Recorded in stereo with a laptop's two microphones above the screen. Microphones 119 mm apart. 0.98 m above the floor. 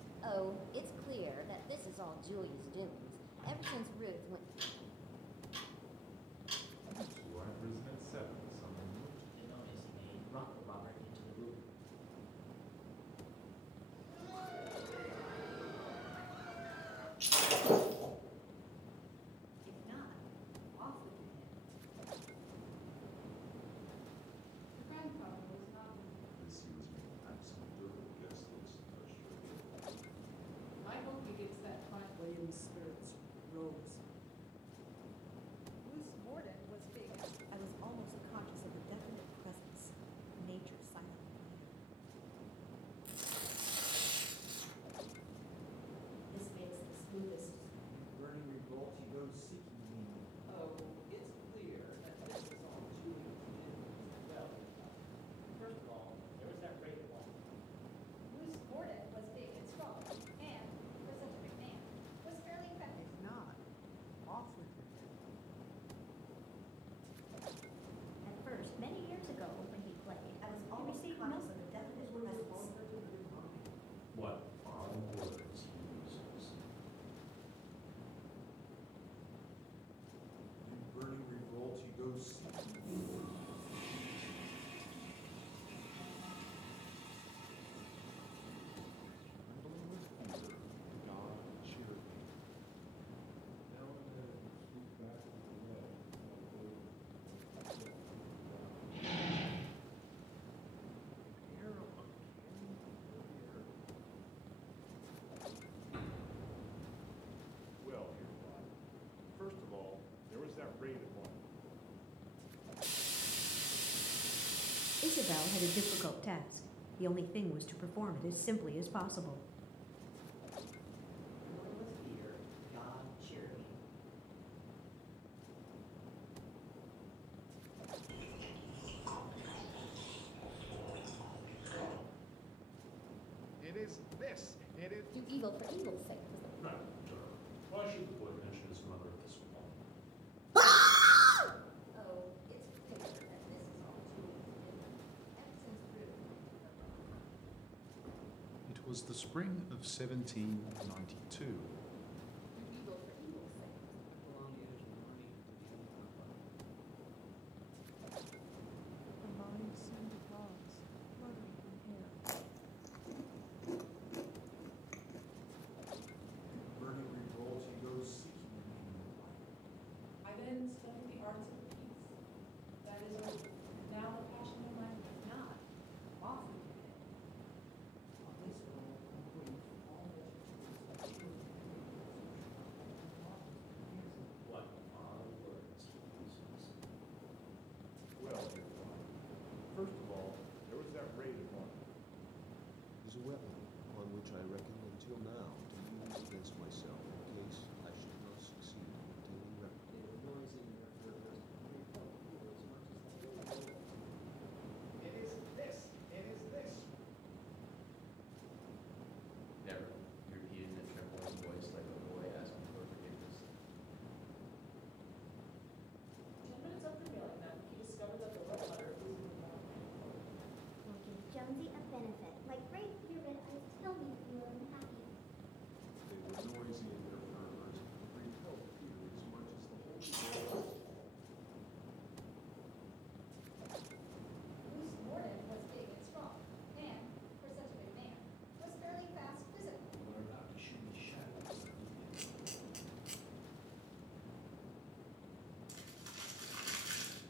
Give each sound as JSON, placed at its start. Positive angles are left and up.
{"t": 0.2, "sound": "a woman speaking", "side_deg": -40, "distance_m": 0.6}
{"t": 3.4, "sound": "ticking", "side_deg": -50, "distance_m": 3.0}
{"t": 6.9, "sound": "a man speaking", "side_deg": -20, "distance_m": 0.8}
{"t": 9.3, "sound": "a man speaking", "side_deg": 40, "distance_m": 1.8}
{"t": 13.9, "sound": "laughter", "side_deg": 0, "distance_m": 0.8}
{"t": 17.2, "sound": "breaking glass", "side_deg": -65, "distance_m": 1.8}
{"t": 19.6, "sound": "a woman speaking", "side_deg": -60, "distance_m": 1.8}
{"t": 24.8, "sound": "a woman speaking", "side_deg": 50, "distance_m": 1.0}
{"t": 26.2, "sound": "a man speaking", "side_deg": 25, "distance_m": 1.5}
{"t": 27.8, "sound": "a man speaking", "side_deg": 75, "distance_m": 2.0}
{"t": 30.8, "sound": "a woman speaking", "side_deg": 50, "distance_m": 3.5}
{"t": 32.1, "sound": "a woman speaking", "side_deg": -20, "distance_m": 0.7}
{"t": 35.8, "sound": "a woman speaking", "side_deg": 20, "distance_m": 0.7}
{"t": 37.5, "sound": "a woman speaking", "side_deg": -50, "distance_m": 0.6}
{"t": 43.0, "sound": "tearing paper", "side_deg": -40, "distance_m": 0.9}
{"t": 46.3, "sound": "a woman speaking", "side_deg": 55, "distance_m": 2.5}
{"t": 47.9, "sound": "a man speaking", "side_deg": -65, "distance_m": 0.8}
{"t": 50.5, "sound": "a woman speaking", "side_deg": 70, "distance_m": 3.0}
{"t": 54.2, "sound": "a man speaking", "side_deg": -80, "distance_m": 4.0}
{"t": 58.3, "sound": "a woman speaking", "side_deg": -70, "distance_m": 4.0}
{"t": 63.0, "sound": "a woman speaking", "side_deg": 25, "distance_m": 0.6}
{"t": 68.2, "sound": "a woman speaking", "side_deg": 15, "distance_m": 0.9}
{"t": 70.4, "sound": "a woman speaking", "side_deg": -70, "distance_m": 3.5}
{"t": 71.7, "sound": "a man speaking", "side_deg": -85, "distance_m": 2.0}
{"t": 74.1, "sound": "a man speaking", "side_deg": 0, "distance_m": 1.3}
{"t": 80.6, "sound": "a man speaking", "side_deg": 55, "distance_m": 1.3}
{"t": 82.8, "sound": "a toilet flushing", "side_deg": -55, "distance_m": 2.0}
{"t": 89.5, "sound": "a man speaking", "side_deg": -55, "distance_m": 0.8}
{"t": 93.7, "sound": "a man speaking", "side_deg": -70, "distance_m": 1.1}
{"t": 98.9, "sound": "a door slam", "side_deg": 80, "distance_m": 1.3}
{"t": 101.2, "sound": "a man speaking", "side_deg": -15, "distance_m": 0.9}
{"t": 105.9, "sound": "an explosion", "side_deg": -70, "distance_m": 3.0}
{"t": 107.8, "sound": "a man speaking", "side_deg": -5, "distance_m": 1.2}
{"t": 112.8, "sound": "frying", "side_deg": -5, "distance_m": 1.8}
{"t": 115.0, "sound": "a woman speaking", "side_deg": 15, "distance_m": 0.8}
{"t": 121.4, "sound": "a man speaking", "side_deg": -80, "distance_m": 3.0}
{"t": 128.1, "sound": "chewing", "side_deg": 35, "distance_m": 2.5}
{"t": 133.6, "sound": "a man speaking", "side_deg": -5, "distance_m": 0.5}
{"t": 135.1, "sound": "a woman speaking", "side_deg": 40, "distance_m": 0.8}
{"t": 136.6, "sound": "a man speaking", "side_deg": 40, "distance_m": 4.0}
{"t": 140.6, "sound": "a scream", "side_deg": -35, "distance_m": 0.5}
{"t": 141.9, "sound": "a woman speaking", "side_deg": -25, "distance_m": 1.1}
{"t": 146.8, "sound": "a thud", "side_deg": -35, "distance_m": 3.0}
{"t": 148.7, "sound": "a man speaking", "side_deg": 5, "distance_m": 0.7}
{"t": 152.6, "sound": "a woman speaking", "side_deg": -35, "distance_m": 1.4}
{"t": 154.1, "sound": "a man speaking", "side_deg": 60, "distance_m": 0.8}
{"t": 159.2, "sound": "a woman speaking", "side_deg": 25, "distance_m": 0.5}
{"t": 162.2, "sound": "chewing", "side_deg": 25, "distance_m": 0.5}
{"t": 166.4, "sound": "a man speaking", "side_deg": 50, "distance_m": 1.8}
{"t": 170.2, "sound": "a woman speaking", "side_deg": 55, "distance_m": 2.5}
{"t": 175.0, "sound": "a woman speaking", "side_deg": -45, "distance_m": 2.0}
{"t": 178.2, "sound": "a woman speaking", "side_deg": 60, "distance_m": 2.5}
{"t": 184.4, "sound": "a man speaking", "side_deg": 30, "distance_m": 3.0}
{"t": 188.2, "sound": "a man speaking", "side_deg": 20, "distance_m": 0.7}
{"t": 193.0, "sound": "a man speaking", "side_deg": -35, "distance_m": 0.6}
{"t": 199.9, "sound": "a man speaking", "side_deg": 45, "distance_m": 1.1}
{"t": 205.0, "sound": "a man speaking", "side_deg": -70, "distance_m": 2.5}
{"t": 209.6, "sound": "a man speaking", "side_deg": 10, "distance_m": 1.6}
{"t": 216.4, "sound": "a woman speaking", "side_deg": 20, "distance_m": 3.0}
{"t": 220.9, "sound": "a woman speaking", "side_deg": -10, "distance_m": 1.0}
{"t": 223.0, "sound": "a woman speaking", "side_deg": -65, "distance_m": 4.0}
{"t": 226.1, "sound": "a man speaking", "side_deg": 30, "distance_m": 1.1}
{"t": 230.0, "sound": "breaking glass", "side_deg": 65, "distance_m": 3.5}
{"t": 234.7, "sound": "a woman speaking", "side_deg": -30, "distance_m": 2.5}
{"t": 239.9, "sound": "a man speaking", "side_deg": 60, "distance_m": 1.5}
{"t": 242.1, "sound": "a camera shutter", "side_deg": -5, "distance_m": 1.0}
{"t": 245.7, "sound": "crumpling", "side_deg": -35, "distance_m": 2.0}